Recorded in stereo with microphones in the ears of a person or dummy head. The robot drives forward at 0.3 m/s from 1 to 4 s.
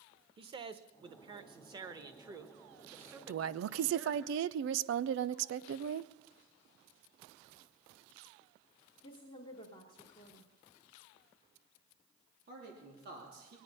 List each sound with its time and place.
0.4 s a man speaking: 30° right (ahead or behind), 0.7 m; by 4.3 s 15° right (ahead or behind), 1.5 m
3.3 s a woman speaking: 80° right, 0.5 m; by 6.1 s 65° right (ahead or behind), 0.5 m
9.0 s a woman speaking: 30° left (ahead or behind), 1.2 m
12.5 s a man speaking: 60° right (ahead or behind), 3 m